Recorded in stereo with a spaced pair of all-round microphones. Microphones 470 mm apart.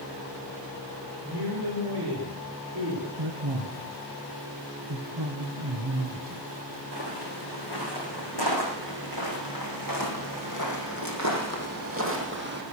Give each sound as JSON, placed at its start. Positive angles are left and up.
{"t": 1.2, "sound": "a man speaking", "side_deg": -60, "distance_m": 4.0}
{"t": 3.2, "sound": "a man speaking", "side_deg": -65, "distance_m": 1.3}
{"t": 6.9, "sound": "footsteps", "side_deg": -65, "distance_m": 7.5}